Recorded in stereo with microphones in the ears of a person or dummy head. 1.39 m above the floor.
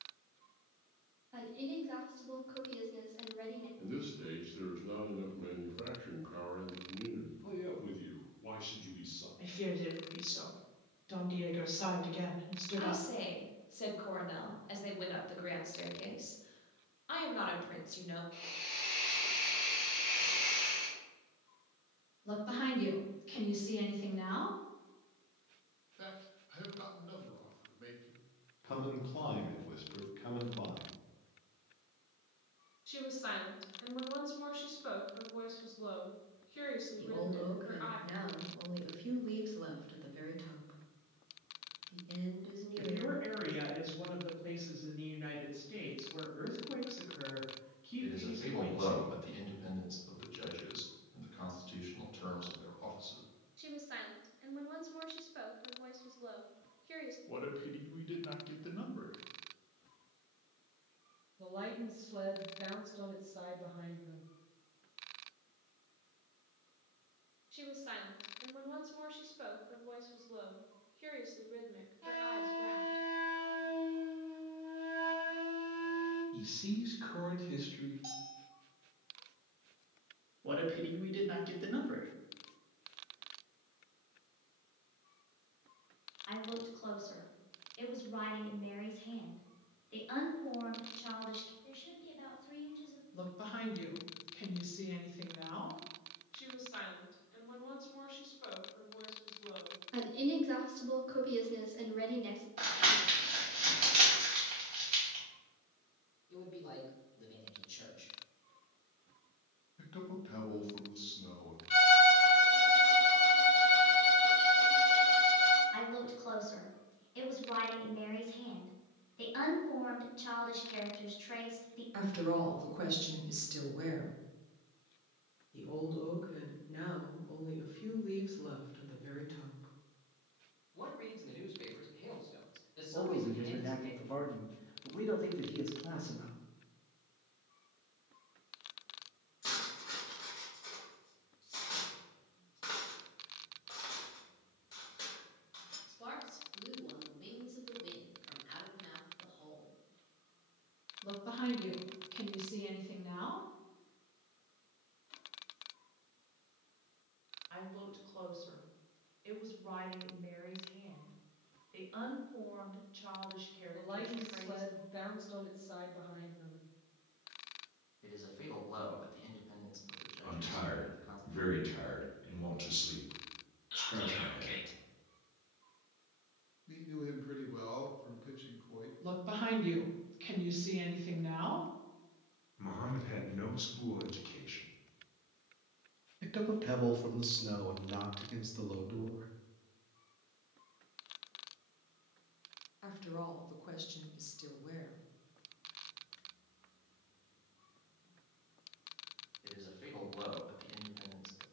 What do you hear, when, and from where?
1.3 s a woman speaking: 15° right (ahead or behind), 1.1 m
3.8 s a man speaking: 65° right (ahead or behind), 0.9 m
7.4 s a man speaking: 50° left (ahead or behind), 0.7 m
9.4 s a woman speaking: 45° left (ahead or behind), 1.3 m
12.8 s a woman speaking: 40° left (ahead or behind), 0.8 m
18.3 s a hiss: 55° left (ahead or behind), 1.6 m
22.2 s a woman speaking: 50° left (ahead or behind), 1.9 m
26.0 s a man speaking: 70° right (ahead or behind), 0.9 m
28.6 s a man speaking: 50° left (ahead or behind), 0.7 m
32.9 s a woman speaking: 75° left (ahead or behind), 1.4 m
37.0 s a woman speaking: 80° right, 0.8 m
42.8 s a woman speaking: 10° left (ahead or behind), 0.9 m
48.0 s a man speaking: 35° left (ahead or behind), 1.9 m
53.6 s a woman speaking: 50° right (ahead or behind), 0.5 m
57.3 s a man speaking: 25° left (ahead or behind), 0.6 m
61.4 s a woman speaking: 30° right (ahead or behind), 0.9 m
67.5 s a woman speaking: 30° right (ahead or behind), 0.6 m
72.0 s a flute: 15° right (ahead or behind), 0.7 m
76.3 s a man speaking: 70° left (ahead or behind), 1.4 m
78.0 s a bell: 20° right (ahead or behind), 0.8 m
80.4 s a man speaking: 70° right (ahead or behind), 0.9 m
86.3 s a woman speaking: 35° left (ahead or behind), 1.5 m
91.6 s a woman speaking: 50° left (ahead or behind), 1.9 m
93.1 s a woman speaking: 55° left (ahead or behind), 0.7 m
96.3 s a woman speaking: 45° left (ahead or behind), 1.7 m
99.9 s a woman speaking: 60° right (ahead or behind), 0.9 m
102.6 s crumpling: 40° right (ahead or behind), 1.0 m
106.3 s a man speaking: 70° left (ahead or behind), 1.8 m
109.8 s a man speaking: 35° left (ahead or behind), 0.6 m
111.7 s a violin: 30° left (ahead or behind), 0.9 m
115.7 s a woman speaking: 70° left (ahead or behind), 1.5 m
121.9 s a woman speaking: 75° right (ahead or behind), 0.7 m
125.5 s a woman speaking: 40° left (ahead or behind), 1.9 m
130.7 s a man speaking: 55° left (ahead or behind), 1.3 m
132.9 s a man speaking: 15° left (ahead or behind), 0.6 m
139.4 s cutlery clinking: 20° left (ahead or behind), 0.9 m
145.9 s a woman speaking: centre (ahead or behind), 1.2 m
151.0 s a woman speaking: 15° left (ahead or behind), 0.7 m
157.5 s a woman speaking: 50° right (ahead or behind), 1.1 m
163.7 s a woman speaking: 20° left (ahead or behind), 0.6 m
168.0 s a man speaking: 70° left (ahead or behind), 0.9 m
170.2 s a man speaking: 25° left (ahead or behind), 1.9 m
173.7 s whispering: 45° left (ahead or behind), 0.6 m
176.7 s a man speaking: 85° left, 1.1 m
179.0 s a woman speaking: 40° right (ahead or behind), 0.8 m
182.6 s a man speaking: 75° left (ahead or behind), 0.7 m
186.2 s a man speaking: 45° right (ahead or behind), 0.6 m
192.8 s a woman speaking: 75° left (ahead or behind), 0.5 m
199.4 s a man speaking: 5° left (ahead or behind), 0.9 m